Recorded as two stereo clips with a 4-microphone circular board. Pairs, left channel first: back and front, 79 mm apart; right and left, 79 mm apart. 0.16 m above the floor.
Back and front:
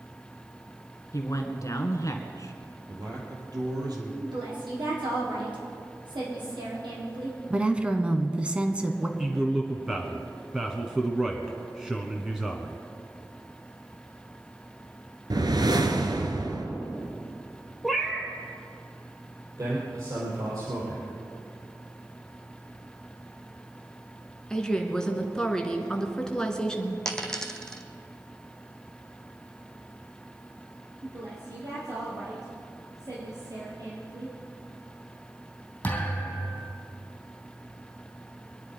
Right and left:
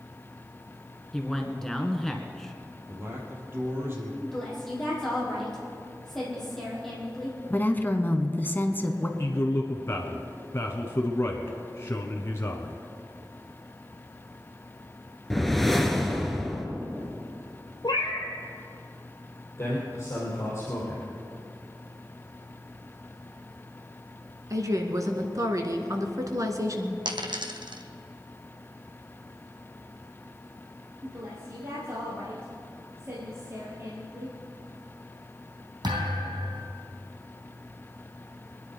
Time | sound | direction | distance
1.1 | a man speaking | 175° right | 2.0 m
2.9 | a man speaking | 30° left | 5 m
4.2 | a woman speaking | 5° right | 7 m
7.5 | a woman speaking | 60° right | 1.2 m
9.2 | a man speaking | 75° right | 1.2 m
15.3 | a whoosh | 5° right | 1.2 m
17.8 | a cat meowing | 90° right | 1.9 m
19.6 | a man speaking | 40° right | 4.5 m
24.5 | a woman speaking | 100° left | 1.7 m
27.1 | a dropped coin | 95° left | 1.3 m
31.0 | a woman speaking | 35° left | 3.5 m
35.8 | a thud | 110° left | 3.5 m